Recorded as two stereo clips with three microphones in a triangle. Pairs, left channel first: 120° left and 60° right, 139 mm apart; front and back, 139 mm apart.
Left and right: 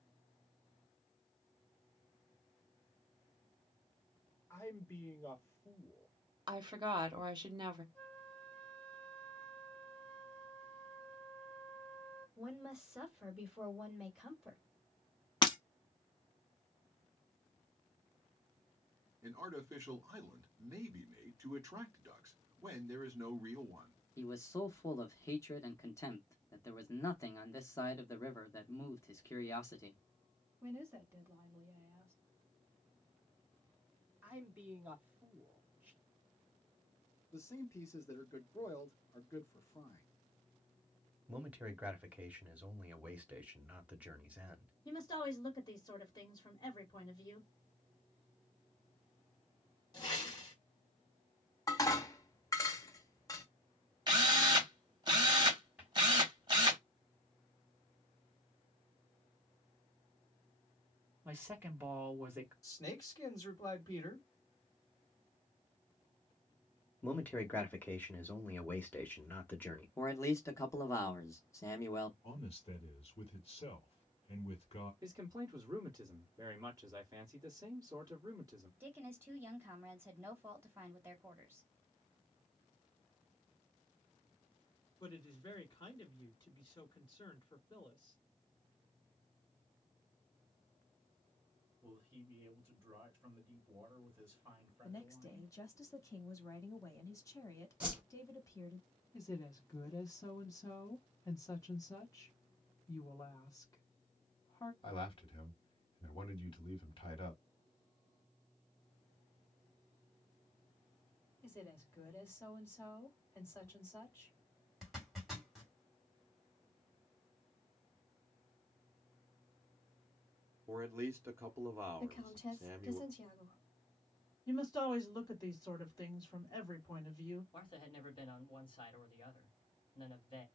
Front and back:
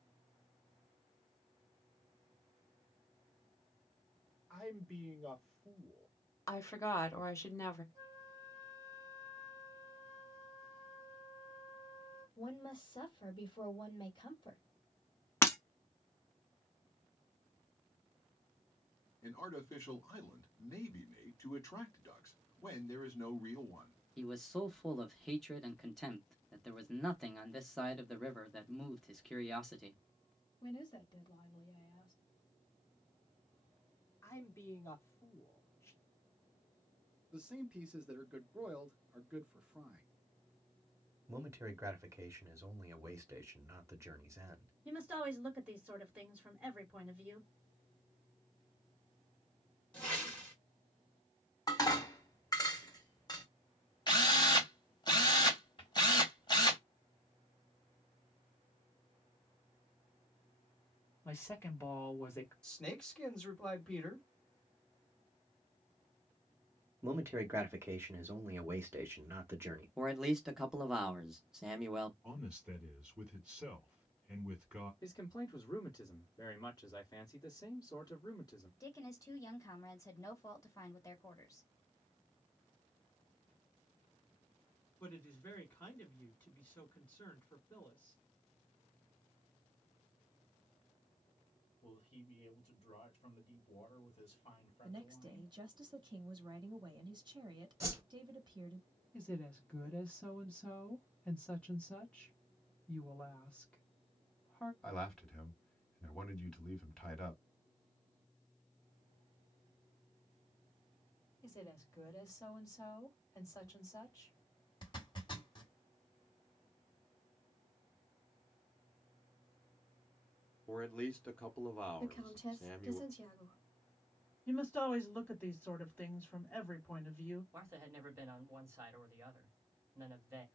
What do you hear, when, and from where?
4.5 s a man speaking: 85° left, 1.3 m
6.5 s a woman speaking: 50° right, 0.8 m
7.9 s a flute: 175° right, 1.2 m
12.4 s a woman speaking: 20° left, 1.5 m
15.4 s breaking glass: 70° left, 0.8 m
19.2 s a man speaking: 30° right, 1.3 m
24.2 s a man speaking: 85° left, 0.7 m
30.6 s a woman speaking: 5° right, 1.3 m
34.2 s a man speaking: 10° right, 0.8 m
37.3 s a man speaking: 105° left, 0.7 m
41.3 s a man speaking: 130° right, 0.9 m
44.9 s a woman speaking: 110° left, 1.3 m
49.9 s a whoosh: 75° left, 1.3 m
51.7 s dishes clattering: 60° left, 0.8 m
54.1 s a drill: 30° right, 0.9 m
55.8 s a cupboard door: 15° left, 1.7 m
61.2 s a man speaking: 25° right, 1.0 m
62.6 s a man speaking: 80° left, 1.5 m
67.0 s a man speaking: 165° left, 0.8 m
70.0 s a man speaking: 100° left, 0.7 m
72.2 s a man speaking: 95° left, 1.5 m
75.0 s a man speaking: 25° right, 1.5 m
78.8 s a woman speaking: 15° right, 1.1 m
85.0 s a woman speaking: 65° left, 1.7 m
91.8 s a man speaking: straight ahead, 1.5 m
94.8 s a woman speaking: 165° left, 0.9 m
97.8 s a whoosh: 130° right, 1.2 m
99.1 s a woman speaking: 75° left, 0.8 m
104.8 s a man speaking: 85° left, 1.3 m
111.4 s a woman speaking: 55° left, 1.7 m
114.8 s a zipper: 25° left, 1.7 m
120.7 s a man speaking: 65° right, 0.7 m
122.0 s a woman speaking: 65° left, 1.3 m
124.5 s a woman speaking: 70° left, 1.6 m
127.5 s a man speaking: 125° left, 1.4 m